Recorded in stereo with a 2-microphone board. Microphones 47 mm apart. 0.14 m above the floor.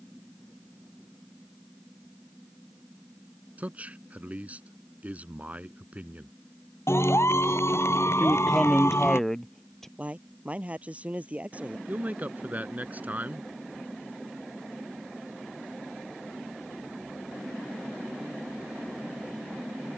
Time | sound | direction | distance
3.6 | a man speaking | 35° right (ahead or behind) | ?
6.9 | a clap | 70° left (ahead or behind) | ?
8.2 | a man speaking | 10° left (ahead or behind) | ?
10.0 | a man speaking | 30° right (ahead or behind) | ?
11.9 | a man speaking | 35° right (ahead or behind) | ?